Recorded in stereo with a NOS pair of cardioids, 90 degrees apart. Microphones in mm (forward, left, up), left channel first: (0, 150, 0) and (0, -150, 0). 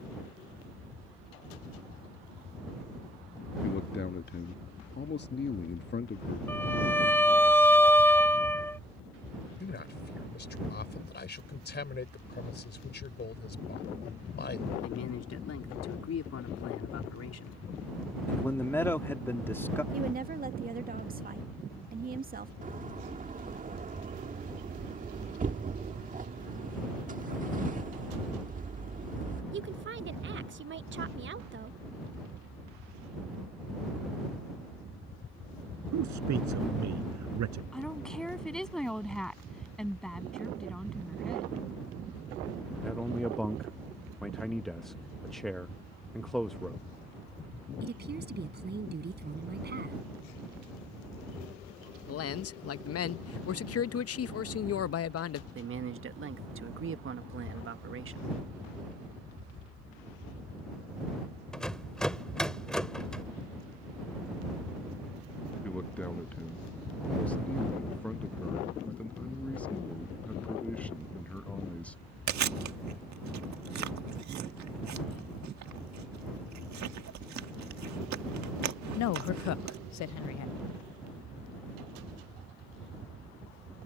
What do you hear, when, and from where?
3.6 s a man speaking: 35° left
6.5 s a violin: 10° left
9.6 s a man speaking: 35° left
14.8 s a man speaking: 60° left
18.3 s a man speaking: 5° left
19.9 s a woman speaking: 30° right
22.6 s a door slam: 25° right
29.5 s a woman speaking: 40° right
35.9 s a man speaking: 70° right
37.7 s a woman speaking: straight ahead
42.8 s a man speaking: straight ahead
47.8 s a woman speaking: 35° right
52.1 s a man speaking: 55° left
55.5 s a man speaking: 45° right
61.5 s a rattle: straight ahead
65.6 s a man speaking: 5° left
72.3 s chewing: 65° right
79.0 s a woman speaking: 65° left